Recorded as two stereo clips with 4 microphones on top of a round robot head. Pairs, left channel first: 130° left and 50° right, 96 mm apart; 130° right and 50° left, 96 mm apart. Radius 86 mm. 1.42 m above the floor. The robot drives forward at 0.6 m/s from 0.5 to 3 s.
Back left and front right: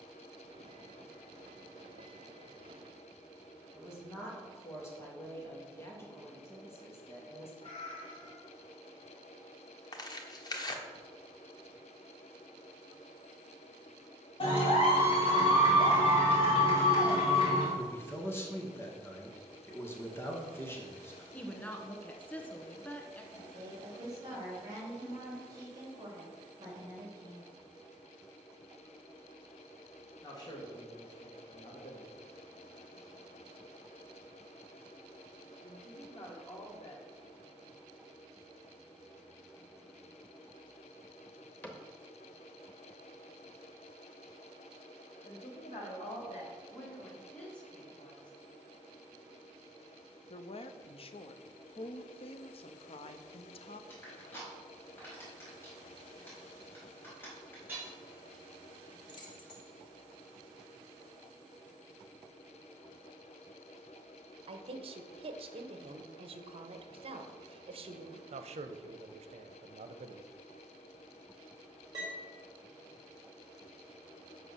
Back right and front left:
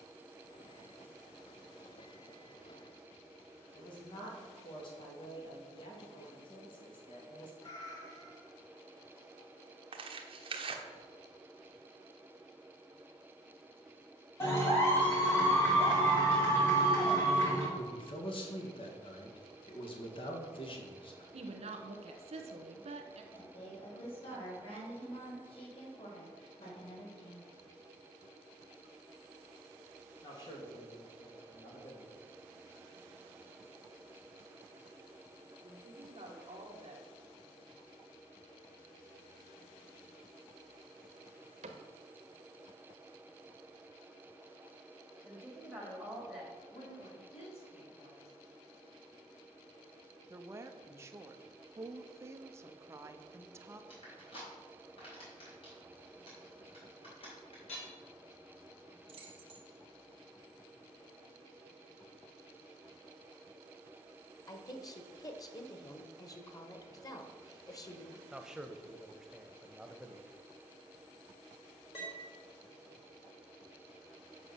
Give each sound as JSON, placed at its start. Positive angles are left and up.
{"t": 3.7, "sound": "a woman speaking", "azimuth_deg": -165, "distance_m": 3.0}
{"t": 7.6, "sound": "a cat meowing", "azimuth_deg": 175, "distance_m": 2.5}
{"t": 9.9, "sound": "tearing paper", "azimuth_deg": 80, "distance_m": 1.2}
{"t": 14.4, "sound": "a clap", "azimuth_deg": 165, "distance_m": 4.0}
{"t": 17.8, "sound": "a man speaking", "azimuth_deg": -165, "distance_m": 1.7}
{"t": 21.3, "sound": "a woman speaking", "azimuth_deg": 55, "distance_m": 1.4}
{"t": 23.3, "sound": "a woman speaking", "azimuth_deg": -105, "distance_m": 3.5}
{"t": 30.2, "sound": "a man speaking", "azimuth_deg": 180, "distance_m": 2.5}
{"t": 35.5, "sound": "a woman speaking", "azimuth_deg": 85, "distance_m": 1.2}
{"t": 41.6, "sound": "a cupboard door", "azimuth_deg": 55, "distance_m": 0.9}
{"t": 45.1, "sound": "a woman speaking", "azimuth_deg": 140, "distance_m": 3.5}
{"t": 46.7, "sound": "a woman speaking", "azimuth_deg": -150, "distance_m": 3.5}
{"t": 50.3, "sound": "a woman speaking", "azimuth_deg": 115, "distance_m": 0.8}
{"t": 53.9, "sound": "crushing", "azimuth_deg": -160, "distance_m": 5.0}
{"t": 57.7, "sound": "hammering", "azimuth_deg": -120, "distance_m": 5.0}
{"t": 59.1, "sound": "keys jangling", "azimuth_deg": 85, "distance_m": 1.5}
{"t": 64.5, "sound": "a woman speaking", "azimuth_deg": -75, "distance_m": 1.2}
{"t": 68.3, "sound": "a man speaking", "azimuth_deg": -35, "distance_m": 0.7}
{"t": 71.9, "sound": "a piano", "azimuth_deg": -100, "distance_m": 3.5}